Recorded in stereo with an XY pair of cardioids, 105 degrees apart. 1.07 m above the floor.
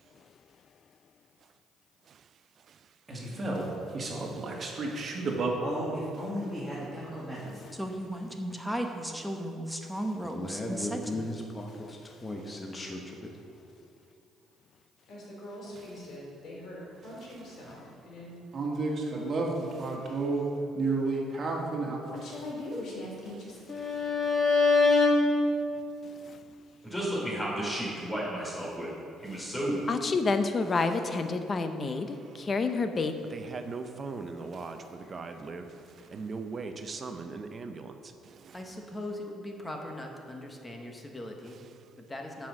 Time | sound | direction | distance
3.1 | a man speaking | 20° right | 2.5 m
5.6 | a man speaking | 5° left | 2 m
7.7 | a woman speaking | 5° left | 0.9 m
10.2 | a man speaking | 25° left | 1.1 m
15.1 | a woman speaking | 60° left | 4 m
18.5 | a man speaking | 45° right | 2.0 m
22.1 | a woman speaking | 65° left | 2.5 m
23.7 | a violin | 35° left | 1.9 m
26.8 | a man speaking | 20° left | 4 m
29.9 | a woman speaking | 35° left | 0.7 m
33.2 | a man speaking | 35° right | 0.6 m
38.5 | a man speaking | 20° left | 1.2 m